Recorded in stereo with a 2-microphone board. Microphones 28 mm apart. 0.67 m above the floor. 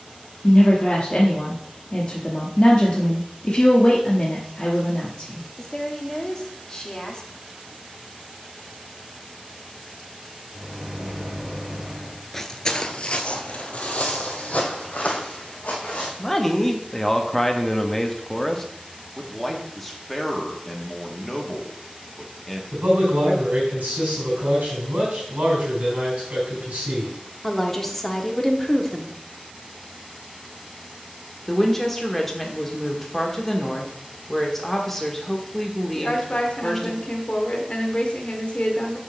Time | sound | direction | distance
0.4 | a woman speaking | 40° left (ahead or behind) | 1.0 m
5.6 | a woman speaking | 30° left (ahead or behind) | 1.5 m
10.5 | a microwave | 10° right (ahead or behind) | 2.0 m
12.3 | footsteps | 5° left (ahead or behind) | 0.6 m
16.2 | a man speaking | 15° left (ahead or behind) | 0.7 m
19.2 | a man speaking | 10° left (ahead or behind) | 1.3 m
22.7 | a man speaking | 75° right (ahead or behind) | 4 m
27.4 | a woman speaking | 5° left (ahead or behind) | 1.1 m
31.5 | a woman speaking | 5° left (ahead or behind) | 1.4 m
36.0 | a woman speaking | 45° left (ahead or behind) | 1.6 m